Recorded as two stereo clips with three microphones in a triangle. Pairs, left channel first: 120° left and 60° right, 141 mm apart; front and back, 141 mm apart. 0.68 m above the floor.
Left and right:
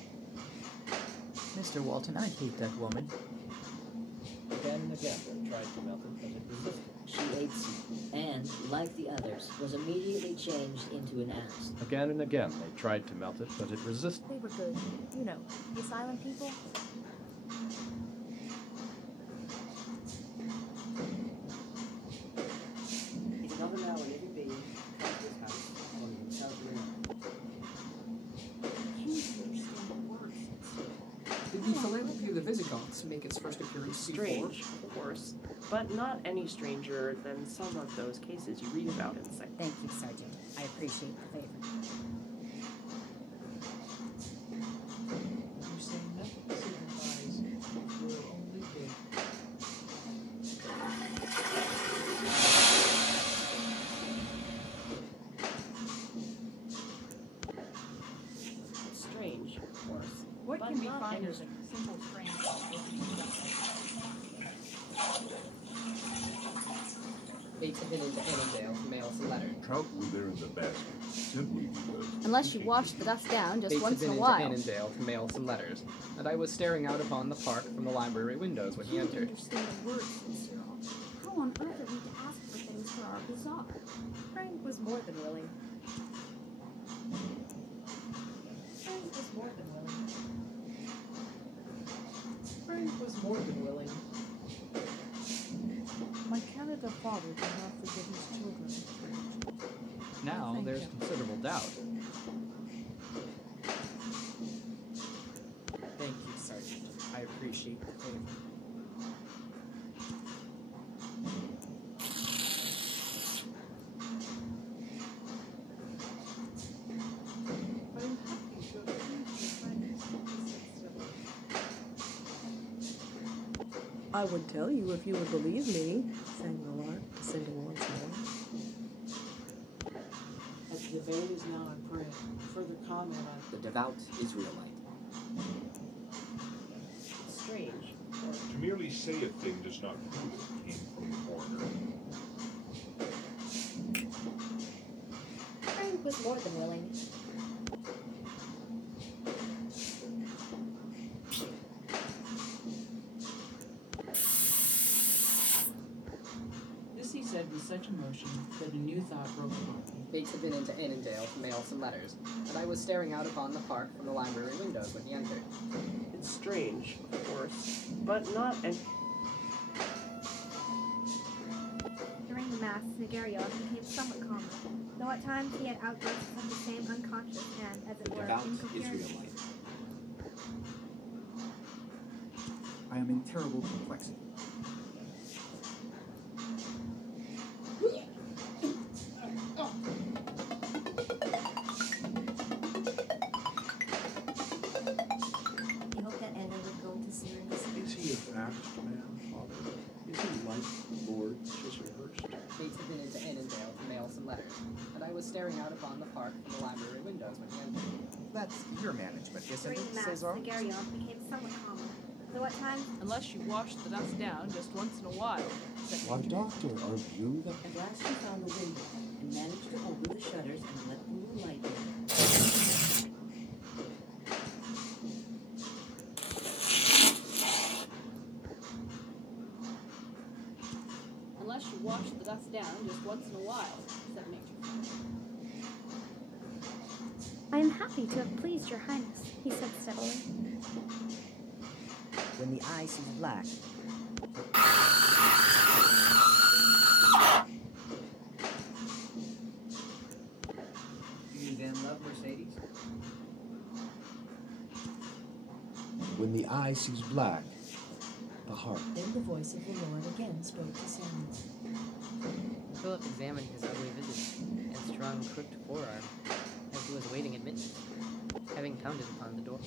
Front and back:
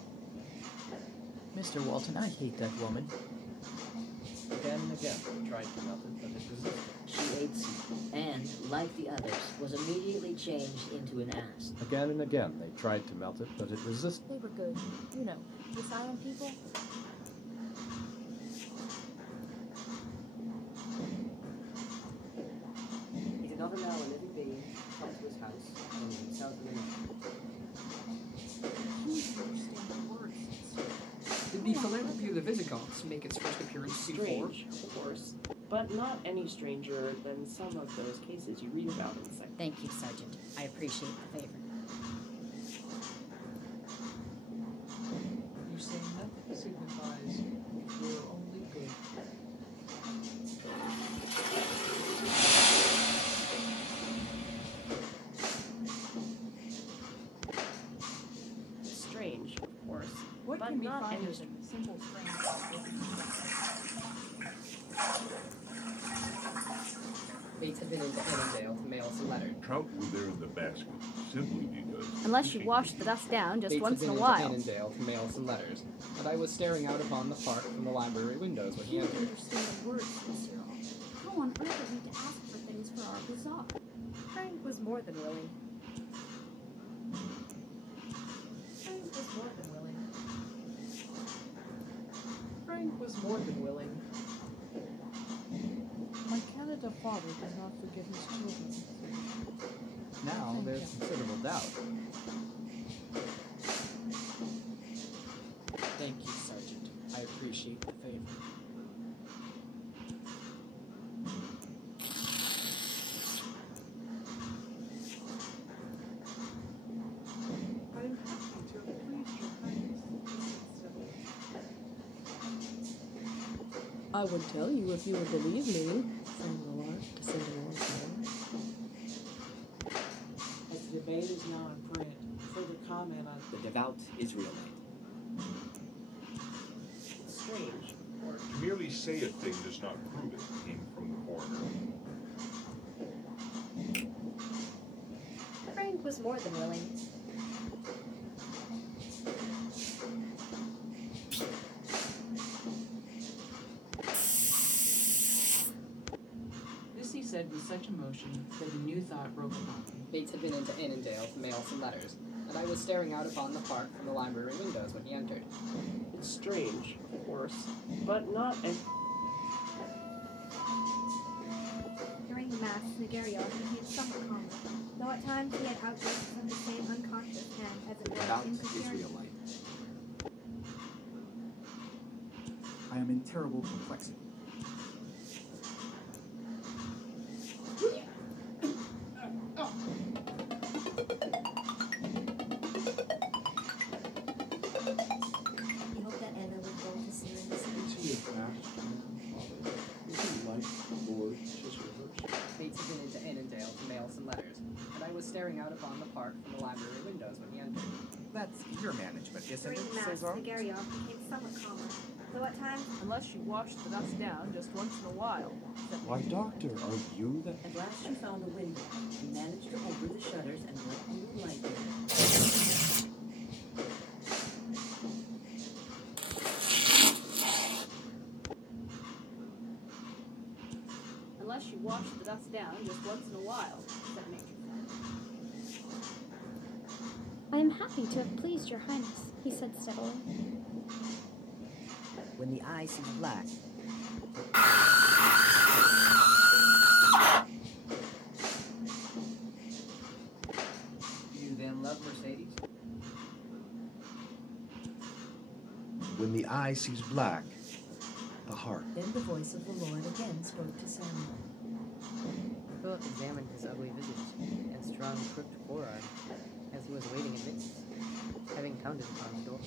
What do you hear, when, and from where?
1.5 s a man speaking: 20° right, 0.6 m
4.5 s a man speaking: 80° right, 1.4 m
7.1 s a man speaking: 95° right, 1.8 m
11.8 s a man speaking: 15° left, 0.5 m
14.3 s a woman speaking: straight behind, 0.6 m
16.7 s a clap: 70° left, 2.5 m
23.4 s a man speaking: 55° right, 1.6 m
28.8 s a woman speaking: 125° left, 1.1 m
31.5 s a man speaking: 75° left, 0.9 m
33.9 s a woman speaking: 150° right, 1.2 m
39.6 s a woman speaking: 80° left, 0.5 m
45.7 s a woman speaking: 95° left, 2.5 m
50.6 s a toilet flushing: 50° left, 1.4 m
52.2 s breathing: 35° right, 1.6 m
58.8 s a woman speaking: 85° left, 0.9 m
60.5 s a woman speaking: 45° left, 1.1 m
62.2 s a splash: 110° left, 0.5 m
67.6 s a man speaking: 115° right, 2.5 m
69.6 s a man speaking: 115° left, 1.1 m
72.2 s a woman speaking: 125° left, 0.5 m
73.7 s a man speaking: 160° right, 0.7 m
78.7 s a woman speaking: 150° left, 1.0 m
84.3 s a woman speaking: 60° left, 0.6 m
88.8 s a woman speaking: 65° right, 3 m
92.7 s a woman speaking: 80° left, 2 m
96.3 s a woman speaking: 10° right, 0.7 m
100.2 s a man speaking: 140° right, 0.6 m
106.0 s a woman speaking: 50° left, 1.0 m
112.0 s tearing paper: 35° right, 0.5 m
118.0 s a woman speaking: 110° right, 1.9 m
124.1 s a woman speaking: 5° right, 0.5 m
130.7 s a woman speaking: 35° right, 1.4 m
133.5 s a man speaking: 5° right, 0.9 m
137.2 s a woman speaking: 105° left, 1.7 m
138.5 s a man speaking: 85° left, 2.5 m
143.9 s a finger snap: 15° left, 1.4 m
145.8 s a woman speaking: 80° left, 2 m
151.3 s a clunk: 90° left, 2.5 m
154.1 s a hiss: 160° right, 0.6 m
156.9 s a woman speaking: 80° right, 2 m
160.1 s a man speaking: 15° right, 1.2 m
166.1 s a woman speaking: 50° left, 1.5 m
168.8 s a flute: 65° left, 3.5 m
172.3 s a woman speaking: 5° left, 0.9 m
178.0 s a man speaking: 65° right, 1.3 m
182.9 s a man speaking: 55° left, 1.1 m
187.8 s a shout: 80° left, 1.8 m
190.2 s a ringtone: 55° left, 1.5 m
195.9 s a woman speaking: 135° right, 1.8 m
197.7 s a man speaking: 150° right, 1.2 m
202.6 s a man speaking: 115° right, 1.5 m
208.3 s a man speaking: 115° right, 0.7 m
209.6 s a woman speaking: 105° right, 2 m
213.0 s a woman speaking: 155° right, 0.6 m
216.0 s a man speaking: 70° right, 0.6 m
217.6 s a woman speaking: 105° left, 2.5 m
222.1 s tearing paper: 120° right, 2 m
226.2 s chopping: 145° left, 0.7 m
231.4 s a woman speaking: 110° right, 2 m
237.5 s a woman speaking: 5° left, 0.5 m
242.4 s a man speaking: 120° right, 0.6 m
244.5 s a scream: 105° right, 2.5 m
251.3 s a man speaking: 75° right, 3 m
256.2 s a man speaking: 80° right, 0.7 m
258.9 s a woman speaking: 75° right, 1.3 m
262.8 s a man speaking: 140° right, 0.6 m